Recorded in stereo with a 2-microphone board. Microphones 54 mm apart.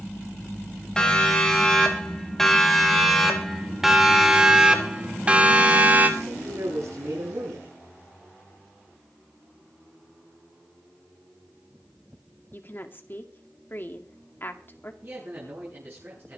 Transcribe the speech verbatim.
You cannot speak, breathe, act, or... He had been annoyed and distressed at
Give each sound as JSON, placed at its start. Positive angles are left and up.
{"t": 1.0, "sound": "a siren", "side_deg": 15, "distance_m": 4.5}
{"t": 6.2, "sound": "a man speaking", "side_deg": -85, "distance_m": 8.0}
{"t": 12.5, "sound": "a woman speaking", "side_deg": 40, "distance_m": 1.9}
{"t": 15.0, "sound": "a man speaking", "side_deg": -40, "distance_m": 7.5}